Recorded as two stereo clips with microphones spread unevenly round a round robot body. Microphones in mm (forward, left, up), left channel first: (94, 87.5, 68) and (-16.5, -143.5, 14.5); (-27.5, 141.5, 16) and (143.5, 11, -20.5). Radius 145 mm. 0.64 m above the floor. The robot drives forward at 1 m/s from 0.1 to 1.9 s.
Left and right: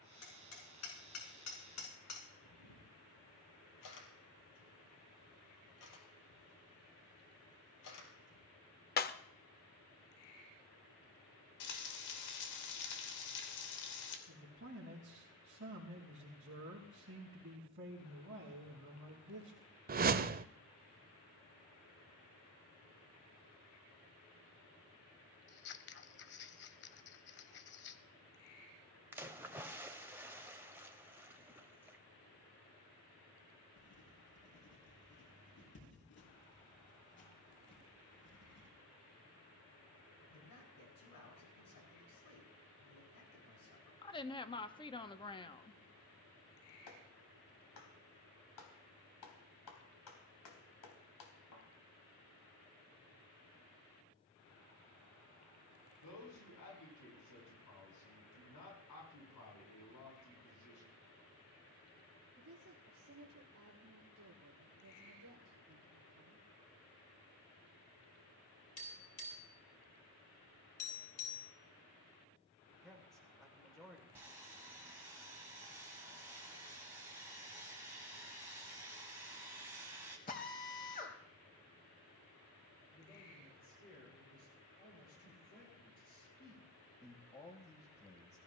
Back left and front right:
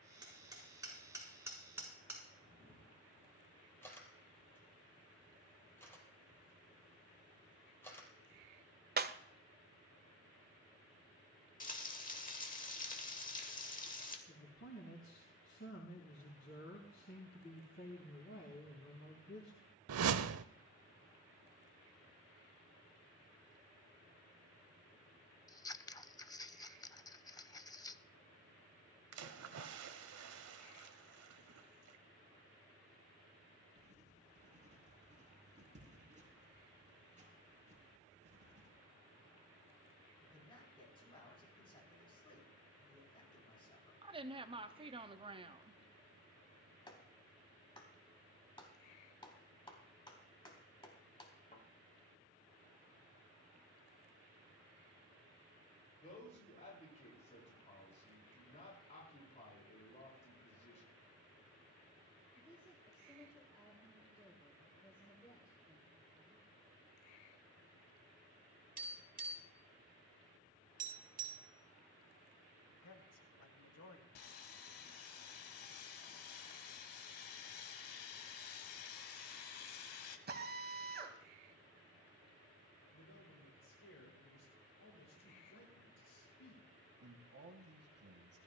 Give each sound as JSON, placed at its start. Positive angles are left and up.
{"t": 0.2, "sound": "hammering", "azimuth_deg": 35, "distance_m": 7.5}
{"t": 2.4, "sound": "a camera shutter", "azimuth_deg": 65, "distance_m": 5.0}
{"t": 9.0, "sound": "breaking glass", "azimuth_deg": 10, "distance_m": 1.0}
{"t": 11.6, "sound": "frying", "azimuth_deg": 90, "distance_m": 3.0}
{"t": 14.3, "sound": "a man speaking", "azimuth_deg": -165, "distance_m": 4.0}
{"t": 19.9, "sound": "a whoosh", "azimuth_deg": -55, "distance_m": 0.5}
{"t": 25.5, "sound": "scissors", "azimuth_deg": 80, "distance_m": 0.6}
{"t": 29.1, "sound": "a splash", "azimuth_deg": -30, "distance_m": 1.3}
{"t": 33.8, "sound": "writing", "azimuth_deg": 20, "distance_m": 6.0}
{"t": 40.2, "sound": "a man speaking", "azimuth_deg": 75, "distance_m": 10.0}
{"t": 44.0, "sound": "a woman speaking", "azimuth_deg": -15, "distance_m": 1.0}
{"t": 46.9, "sound": "a clap", "azimuth_deg": 75, "distance_m": 3.5}
{"t": 51.5, "sound": "a thud", "azimuth_deg": 90, "distance_m": 5.5}
{"t": 56.0, "sound": "a man speaking", "azimuth_deg": 85, "distance_m": 8.0}
{"t": 62.4, "sound": "a woman speaking", "azimuth_deg": -135, "distance_m": 2.5}
{"t": 68.8, "sound": "tapping", "azimuth_deg": 10, "distance_m": 6.0}
{"t": 72.7, "sound": "a man speaking", "azimuth_deg": 155, "distance_m": 2.0}
{"t": 74.2, "sound": "sawing", "azimuth_deg": 160, "distance_m": 1.4}
{"t": 80.3, "sound": "a drill", "azimuth_deg": 5, "distance_m": 3.0}
{"t": 82.9, "sound": "a man speaking", "azimuth_deg": 125, "distance_m": 7.5}
{"t": 87.0, "sound": "a man speaking", "azimuth_deg": 0, "distance_m": 3.0}